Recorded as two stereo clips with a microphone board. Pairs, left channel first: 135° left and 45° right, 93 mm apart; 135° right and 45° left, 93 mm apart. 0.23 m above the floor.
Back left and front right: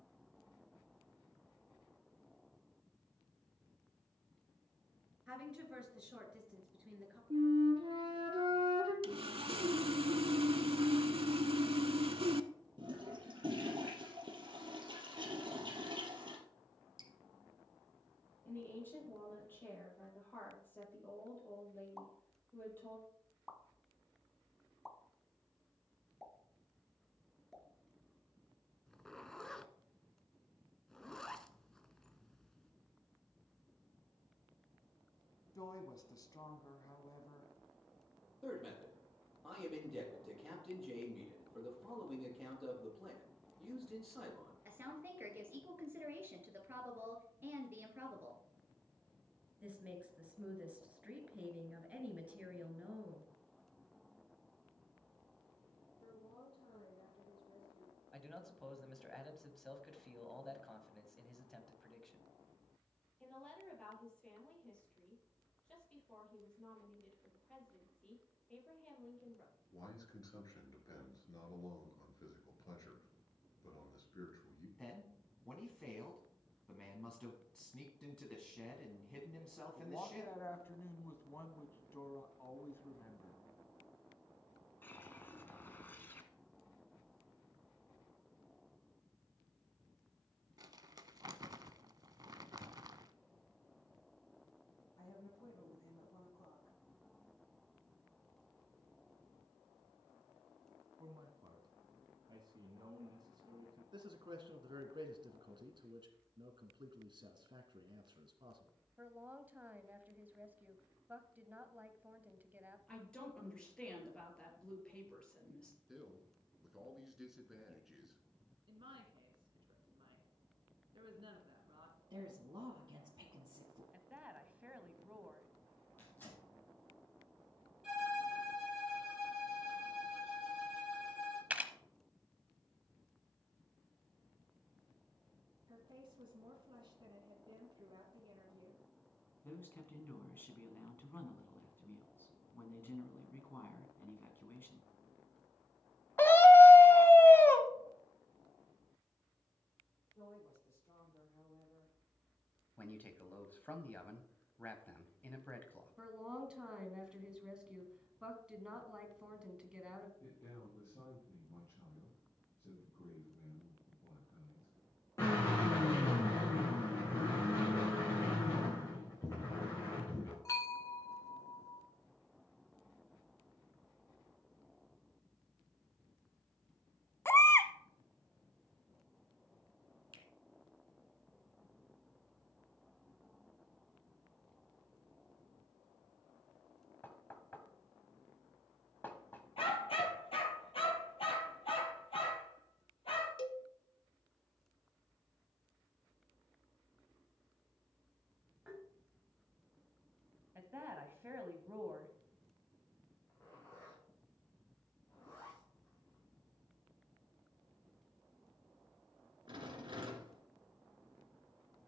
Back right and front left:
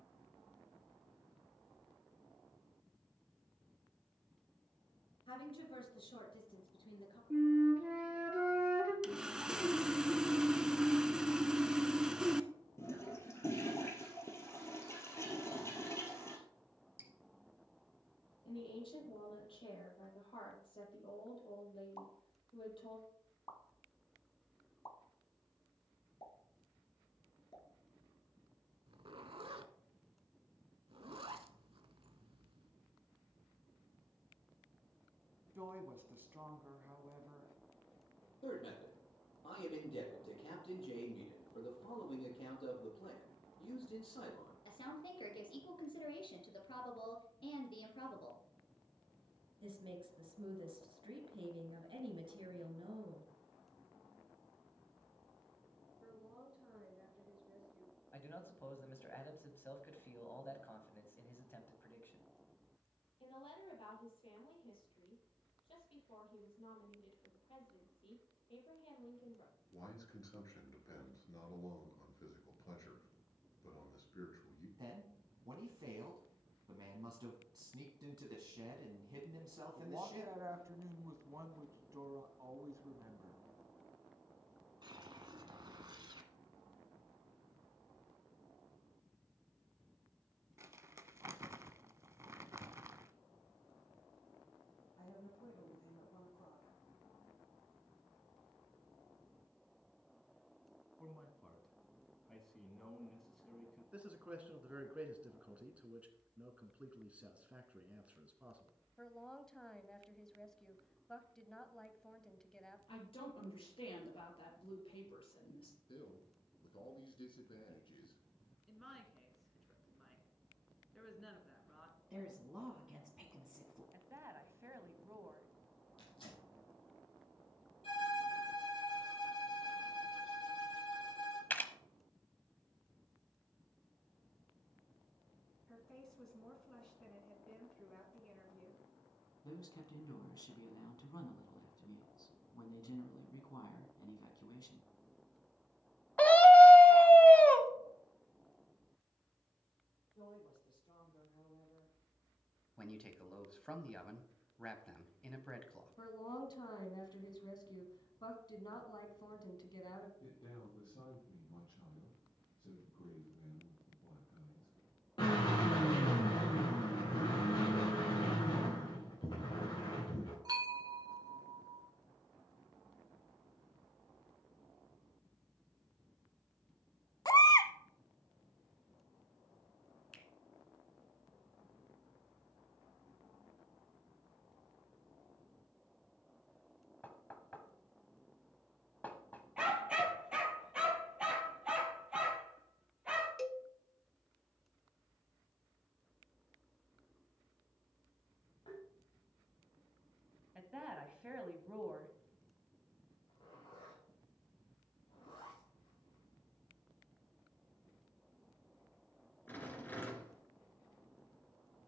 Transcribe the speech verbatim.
Having traversed the short distance between the couple... In the ancient walnut chair by the hearth sat the old, old lady who had told... Joy was the stronger, however. Third method. I am indebted to Captain J. Meaden for the following account of the plan used in Cylon. A sound thinker gives equal consideration to the probable and the improbable. This makes the smoothest street paving of any material known. For a long time after his rescue... I do not suppose that Mister Adams himself could feel all that confidence in his attempted prediction. In a letter about his family history, just before he was nominated for the presidency, Abraham Lincoln wrote, "Wine's consumption depends not alone on physical pleasure, but on the spiritual use." Then, when he failed, the man must have sneaked into the shed and hidden himself in the, the ship. That afternoon was one which Dora always remembered. I have an appointment with him at one o'clock. For my part, I see no necessary... This is a question of the very greatest difficulty to which no completely satisfactory answer is possible. For a long time after his rescue, Buck did not like Thornton to get out. I don't understand about that blue paper, said Miss Bill, with all these disadvantages. In my case, Trusty Mike, there is none of that rot. There is a law against picking sick. At that, I fairly roared. Her face was more flushed than it had been throughout the interview. Those kept indoors should be allowed to run a little after meals, when they generally require an evacuation. Joy was the stronger, however. When you take the loaves from the oven, wrap them in a bread cloth. For a long time after his rescue, Buck did not like Thornton to get out of... Get down beside me, my child, said a grave man with black eyes. At that, I fairly roared.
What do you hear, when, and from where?
5.3 s a woman speaking: 125° right, 4.5 m
7.3 s a flute: 30° right, 3 m
9.0 s sawing: 35° right, 0.6 m
12.8 s a toilet flushing: 75° right, 2 m
17.0 s dripping: 20° right, 1.6 m
18.4 s a woman speaking: 155° right, 8 m
22.0 s a pop: 140° right, 1.5 m
28.9 s a zipper: 50° left, 0.7 m
35.5 s a woman speaking: 105° left, 1.4 m
38.4 s a man speaking: 135° right, 6.5 m
44.6 s a woman speaking: 110° right, 3 m
49.6 s a woman speaking: 30° left, 3 m
56.0 s a woman speaking: 120° left, 4.5 m
58.1 s a man speaking: 145° right, 1.4 m
63.2 s a woman speaking: 145° right, 5.5 m
69.7 s a man speaking: straight behind, 3.5 m
74.8 s a man speaking: 60° left, 1.8 m
79.8 s a man speaking: 80° left, 1.5 m
84.8 s a whoosh: 70° left, 1.1 m
90.6 s crumpling: 10° right, 0.6 m
95.0 s a woman speaking: 175° left, 8 m
101.0 s a man speaking: 50° right, 1.5 m
103.9 s a man speaking: 30° right, 2 m
109.0 s a woman speaking: 60° right, 0.9 m
112.9 s a woman speaking: 145° right, 4.5 m
115.9 s a man speaking: 130° right, 2.5 m
118.7 s a woman speaking: 45° right, 3 m
122.1 s a woman speaking: 35° right, 2.5 m
123.9 s a woman speaking: 15° left, 1.1 m
126.0 s tearing paper: 155° right, 6 m
127.8 s a violin: 130° right, 7 m
131.5 s a camera shutter: 95° right, 1.0 m
135.7 s a woman speaking: 50° right, 2.5 m
139.4 s a man speaking: 165° right, 2 m
146.2 s a scream: 170° left, 1.1 m
150.2 s a woman speaking: 165° right, 8 m
152.8 s a man speaking: 160° left, 1.3 m
156.0 s a woman speaking: 120° right, 2 m
160.2 s a man speaking: 165° right, 6 m
165.2 s a drill: 165° right, 7.5 m
170.4 s a bell: 85° left, 1.7 m
177.2 s a baby crying: 170° right, 0.7 m
180.1 s a finger snap: 50° right, 1.7 m
187.0 s knocking: 175° left, 1.4 m
189.6 s a dog barking: 125° left, 2.5 m
193.4 s a cowbell: 135° left, 0.8 m
198.7 s tapping: 125° right, 6.5 m
200.6 s a woman speaking: 20° right, 1.2 m
203.1 s a zipper: 160° right, 4.5 m
209.5 s a rattle: 65° right, 2 m